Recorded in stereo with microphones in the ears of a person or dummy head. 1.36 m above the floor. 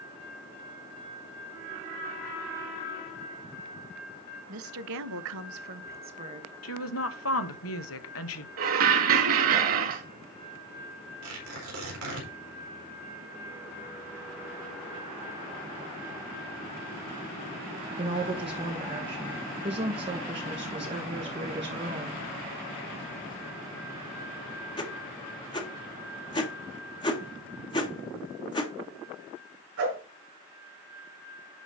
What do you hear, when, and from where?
4.5 s a woman speaking: 50° right (ahead or behind), 0.7 m; by 6.5 s 30° right (ahead or behind), 1.2 m
6.6 s a woman speaking: 70° left (ahead or behind), 0.7 m
8.6 s dishes clattering: 55° right (ahead or behind), 1.1 m
11.2 s tearing paper: 90° right, 3.5 m
18.0 s a woman speaking: 35° right (ahead or behind), 1.8 m
24.8 s a whoosh: 20° left (ahead or behind), 1.4 m
29.8 s a whoosh: 75° right (ahead or behind), 4.5 m